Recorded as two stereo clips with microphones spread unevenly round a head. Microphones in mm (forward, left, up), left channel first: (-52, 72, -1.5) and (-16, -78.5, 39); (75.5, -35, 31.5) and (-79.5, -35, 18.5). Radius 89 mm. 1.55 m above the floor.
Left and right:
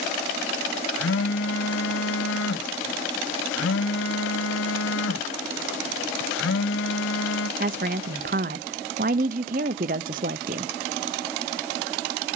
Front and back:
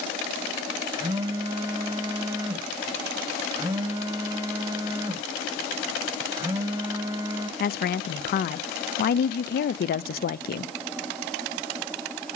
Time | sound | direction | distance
0.9 | a phone buzzing | 105° left | 0.6 m
7.6 | a woman speaking | 30° right | 0.5 m